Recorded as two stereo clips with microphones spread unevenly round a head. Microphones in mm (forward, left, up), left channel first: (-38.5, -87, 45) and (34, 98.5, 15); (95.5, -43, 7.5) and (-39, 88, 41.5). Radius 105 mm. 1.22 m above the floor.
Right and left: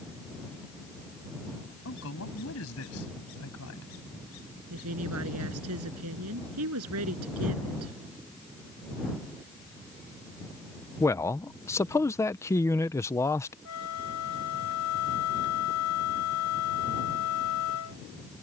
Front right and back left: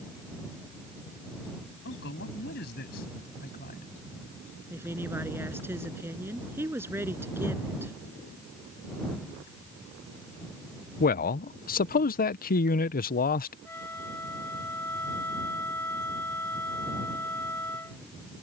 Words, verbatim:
"Uncle, what what is this?" I cried. If anybody asked his opinion, he was ready to give it. Well, suppose that key unit is lost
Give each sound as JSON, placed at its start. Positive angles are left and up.
{"t": 1.9, "sound": "a man speaking", "azimuth_deg": -85}
{"t": 4.7, "sound": "a woman speaking", "azimuth_deg": 60}
{"t": 11.0, "sound": "a man speaking", "azimuth_deg": -30}
{"t": 13.7, "sound": "a flute", "azimuth_deg": -125}